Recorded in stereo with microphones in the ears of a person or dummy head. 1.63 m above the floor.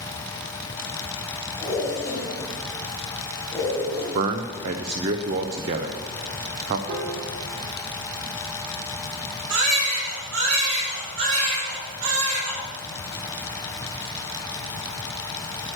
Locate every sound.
1.6 s a zipper: 20° left (ahead or behind), 3 m
4.2 s a man speaking: 25° right (ahead or behind), 0.5 m
6.9 s a piano: 50° right (ahead or behind), 1.8 m
9.5 s a baby crying: 80° right, 4.5 m